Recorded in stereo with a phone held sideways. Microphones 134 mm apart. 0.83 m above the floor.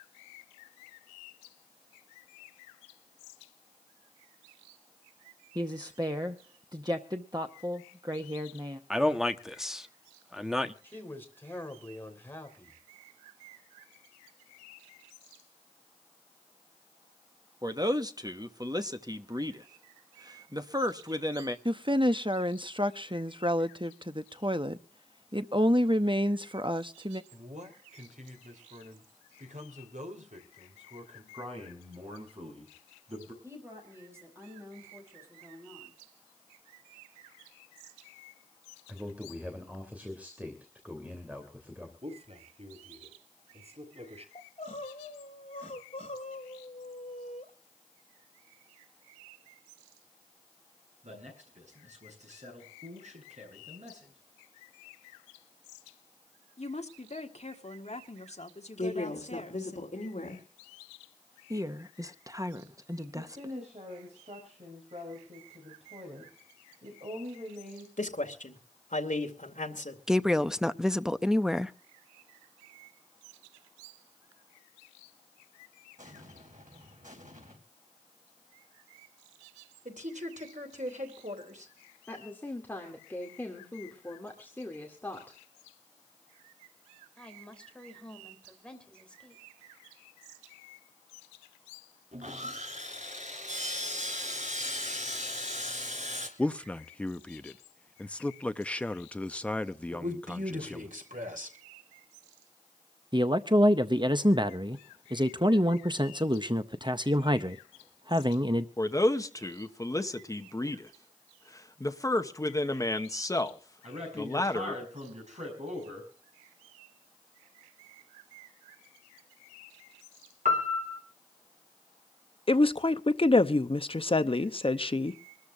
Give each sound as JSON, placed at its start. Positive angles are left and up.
{"t": 5.5, "sound": "a woman speaking", "side_deg": -30, "distance_m": 0.8}
{"t": 8.9, "sound": "a man speaking", "side_deg": -5, "distance_m": 1.1}
{"t": 10.8, "sound": "a man speaking", "side_deg": 15, "distance_m": 3.5}
{"t": 17.6, "sound": "a man speaking", "side_deg": -30, "distance_m": 1.1}
{"t": 21.6, "sound": "a woman speaking", "side_deg": -40, "distance_m": 0.7}
{"t": 27.3, "sound": "a man speaking", "side_deg": -65, "distance_m": 3.0}
{"t": 31.3, "sound": "a man speaking", "side_deg": -50, "distance_m": 7.5}
{"t": 33.4, "sound": "a woman speaking", "side_deg": -20, "distance_m": 6.5}
{"t": 38.9, "sound": "a man speaking", "side_deg": -10, "distance_m": 3.0}
{"t": 42.0, "sound": "a man speaking", "side_deg": -55, "distance_m": 6.0}
{"t": 44.4, "sound": "crying", "side_deg": 45, "distance_m": 6.5}
{"t": 51.0, "sound": "a man speaking", "side_deg": -60, "distance_m": 8.0}
{"t": 56.6, "sound": "a woman speaking", "side_deg": 55, "distance_m": 1.8}
{"t": 58.8, "sound": "a woman speaking", "side_deg": 65, "distance_m": 2.5}
{"t": 61.5, "sound": "a woman speaking", "side_deg": -25, "distance_m": 0.9}
{"t": 63.1, "sound": "a woman speaking", "side_deg": -55, "distance_m": 5.0}
{"t": 68.0, "sound": "a man speaking", "side_deg": 70, "distance_m": 2.0}
{"t": 70.1, "sound": "a woman speaking", "side_deg": -5, "distance_m": 0.6}
{"t": 76.0, "sound": "an explosion", "side_deg": -75, "distance_m": 4.5}
{"t": 79.8, "sound": "a woman speaking", "side_deg": -65, "distance_m": 3.0}
{"t": 82.1, "sound": "a woman speaking", "side_deg": 15, "distance_m": 2.5}
{"t": 87.2, "sound": "a woman speaking", "side_deg": 5, "distance_m": 3.5}
{"t": 92.1, "sound": "sawing", "side_deg": -65, "distance_m": 2.5}
{"t": 96.4, "sound": "a man speaking", "side_deg": 10, "distance_m": 0.6}
{"t": 99.9, "sound": "a man speaking", "side_deg": -80, "distance_m": 3.5}
{"t": 103.1, "sound": "a man speaking", "side_deg": -35, "distance_m": 0.7}
{"t": 108.8, "sound": "a man speaking", "side_deg": 25, "distance_m": 1.0}
{"t": 113.8, "sound": "a man speaking", "side_deg": -60, "distance_m": 5.5}
{"t": 120.5, "sound": "a piano", "side_deg": -75, "distance_m": 3.0}
{"t": 122.5, "sound": "a woman speaking", "side_deg": 40, "distance_m": 0.7}